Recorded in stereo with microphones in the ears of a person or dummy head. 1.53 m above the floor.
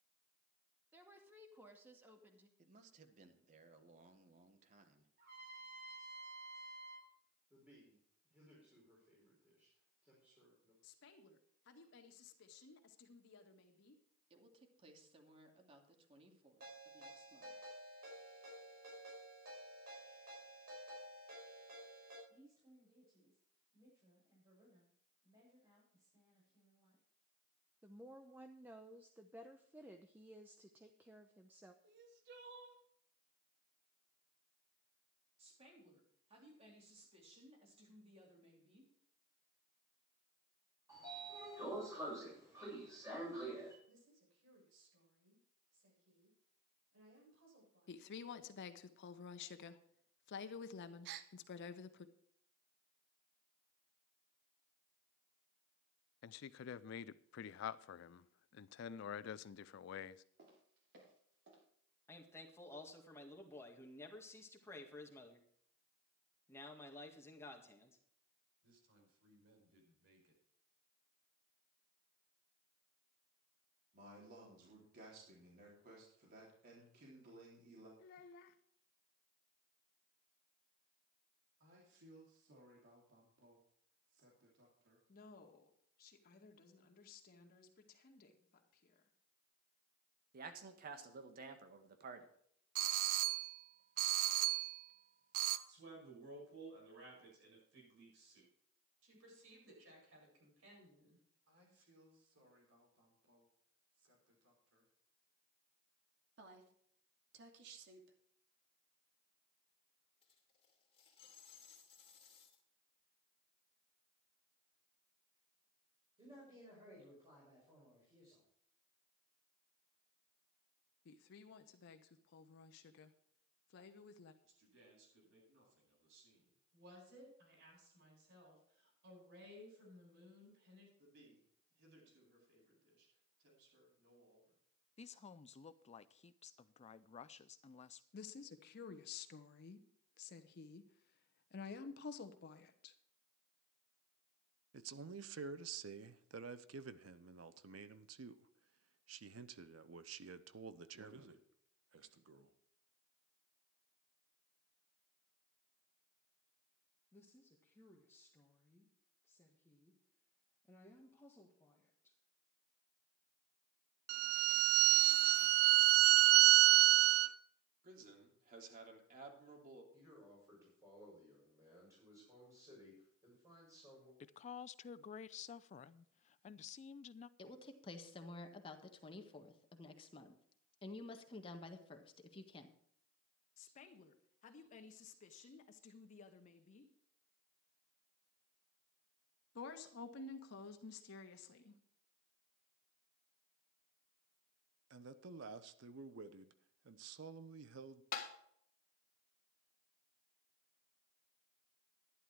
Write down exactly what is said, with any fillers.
There were three courses open to... It must have been there a long, long time. The maiden, hitherto her favorite dish, kept serving them. Spangler, have you any suspicion as to who the other may be? It will take place somewhere about the twenty-fourth of next month. These twin deities, Mitra and Varuna, measure out the span of human life. The more one knows, the better fitted he is to take care of himself. Please don't! Spangler, have you any suspicion as to who the other may be? Doors closing. Please stand clear. This is a curious story, said he, but I am puzzled by it. Beat three whites of eggs with pulverized sugar, flavour with lemon, and spread over the pudding. And she could have made it pretty hot for him, in ten or a dozen different ways. I am thankful also for my little boy, who never ceased to pray for his mother. Now my life is in God's hands. This time three men didn't make it. My lungs were gasping in their quest for that enkindling electricity. I feel sorry about Bumpo, said the doctor. No. She either doesn't understand or is pretending, thought Pierre. The accident cast a little damper over the party. Swam the whirlpool and the rapids in a fig leaf soup. She perceived that Jack had a companion. I feel sorry about Bumpo, said the doctor. Five. Turkish soup. Do not be in a hurry to reply by a formal refusal. Beat three whites of eggs with pulverized sugar. Flavour with lemon. Mister Dance could make nothing of the scene. Was it, I asked myself, a ray from the moon penetrated? The bee, hitherto her favorite dish, tempts her no alder. These homes looked like heaps of dried rushes, unless... This is a curious story, said he, and I am puzzled by it. It's only fair to say that I've given him an ultimatum, too. She hinted at what she had told the chairman. What is it? Asked the girl. This is a curious story, said he, and I am puzzled by it. Prison has had an admirable... Peter offered to follow the young man to his home city and find some... It caused her great suffering, and seemed not... It will take place somewhere about the twenty-fourth of next month, and you must come down by the first if you can. Spangler, have you any suspicion as to who the other may be? Doors opened and closed mysteriously. And at the last they were wedded, and solemnly held...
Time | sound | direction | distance
0.9 | a woman speaking | 10° right (ahead or behind) | 2 m
2.6 | a man speaking | 40° right (ahead or behind) | 1.6 m
5.2 | a trumpet | 60° right (ahead or behind) | 3 m
7.5 | a man speaking | 10° right (ahead or behind) | 4.5 m
10.8 | a woman speaking | 75° left (ahead or behind) | 1.6 m
14.3 | a woman speaking | 30° right (ahead or behind) | 2.5 m
16.6 | a ringtone | 60° right (ahead or behind) | 6 m
22.3 | a woman speaking | 30° right (ahead or behind) | 7 m
27.8 | a woman speaking | 5° right (ahead or behind) | 0.8 m
31.8 | crying | 65° right (ahead or behind) | 2.0 m
35.4 | a woman speaking | 35° right (ahead or behind) | 4 m
40.9 | a sliding door | 20° right (ahead or behind) | 7.5 m
43.9 | a woman speaking | 85° right | 7.5 m
47.9 | a woman speaking | 70° left (ahead or behind) | 1.1 m
51.0 | a gasp | 65° right (ahead or behind) | 0.8 m
56.2 | a man speaking | 75° left (ahead or behind) | 0.5 m
60.4 | footsteps | 65° right (ahead or behind) | 8 m
62.1 | a man speaking | 20° left (ahead or behind) | 2 m
68.6 | a man speaking | 85° right | 5 m
73.9 | a man speaking | 55° right (ahead or behind) | 4 m
78.0 | a child speaking | 60° left (ahead or behind) | 0.9 m
81.6 | a man speaking | 75° right (ahead or behind) | 3 m
85.1 | a woman speaking | 55° left (ahead or behind) | 2 m
90.3 | a man speaking | 55° right (ahead or behind) | 1.5 m
92.8 | a doorbell | 45° right (ahead or behind) | 0.8 m
95.7 | a man speaking | 75° right (ahead or behind) | 7.5 m
99.0 | a woman speaking | 85° right | 9 m
101.5 | a man speaking | 85° right | 5.5 m
106.4 | a woman speaking | 70° right (ahead or behind) | 2.5 m
110.2 | a dropped coin | 35° left (ahead or behind) | 2.5 m
116.2 | a man speaking | 25° right (ahead or behind) | 5.5 m
121.0 | a woman speaking | 70° left (ahead or behind) | 0.9 m
124.4 | a man speaking | 85° right | 8.5 m
126.7 | a woman speaking | 65° right (ahead or behind) | 8.5 m
131.0 | a man speaking | 70° right (ahead or behind) | 8.5 m
135.0 | a woman speaking | 30° left (ahead or behind) | 0.5 m
138.1 | a woman speaking | 65° left (ahead or behind) | 1.2 m
144.7 | a man speaking | 75° right (ahead or behind) | 0.8 m
150.9 | a man speaking | 80° right | 1.3 m
157.1 | a woman speaking | 20° left (ahead or behind) | 1.9 m
164.1 | a violin | 60° right (ahead or behind) | 0.5 m
167.8 | a man speaking | 50° right (ahead or behind) | 3 m
169.9 | a man speaking | 20° right (ahead or behind) | 7.5 m
174.2 | a woman speaking | 40° left (ahead or behind) | 0.5 m
177.4 | a woman speaking | 35° left (ahead or behind) | 1.5 m
183.6 | a woman speaking | 45° left (ahead or behind) | 1.2 m
189.6 | a woman speaking | 75° left (ahead or behind) | 1.4 m
194.9 | a man speaking | 75° right (ahead or behind) | 0.9 m
198.1 | tapping | 55° left (ahead or behind) | 1.5 m